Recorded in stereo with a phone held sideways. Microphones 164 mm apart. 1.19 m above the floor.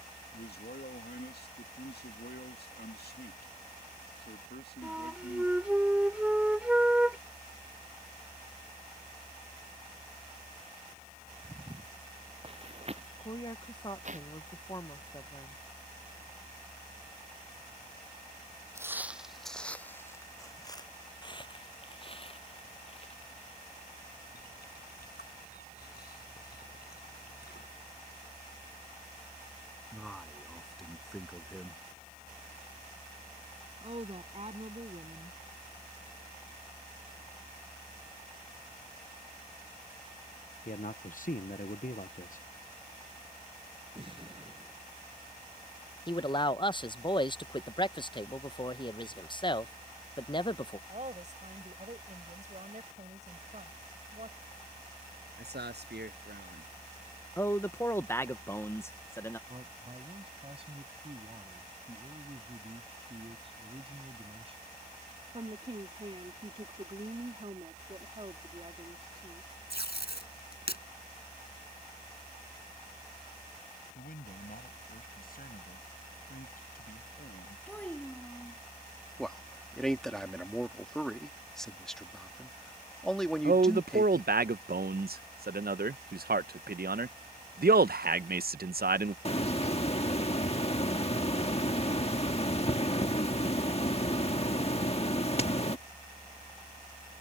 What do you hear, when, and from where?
0.3 s a man speaking: 75° left (ahead or behind)
4.8 s a flute: 5° right (ahead or behind)
11.4 s footsteps: 25° right (ahead or behind); by 14.2 s 45° right (ahead or behind)
13.2 s a woman speaking: 30° left (ahead or behind)
18.8 s footsteps: 15° right (ahead or behind); by 23.9 s 40° left (ahead or behind)
24.4 s chewing: 70° left (ahead or behind)
29.9 s a man speaking: centre (ahead or behind)
33.8 s a woman speaking: 40° right (ahead or behind)
40.6 s a man speaking: 55° left (ahead or behind)
44.0 s an explosion: 30° right (ahead or behind)
46.1 s a man speaking: 30° left (ahead or behind)
50.9 s a woman speaking: 45° right (ahead or behind)
55.4 s a man speaking: 90° right
57.4 s a man speaking: 15° left (ahead or behind)
59.5 s a man speaking: 35° right (ahead or behind)
65.3 s a woman speaking: 35° right (ahead or behind)
69.7 s tape being pulled: 75° left (ahead or behind)
74.0 s a man speaking: 60° left (ahead or behind)
77.7 s a child speaking: 10° left (ahead or behind)
79.2 s a man speaking: centre (ahead or behind)
83.5 s a man speaking: 65° right (ahead or behind)
89.2 s a hiss: 40° left (ahead or behind)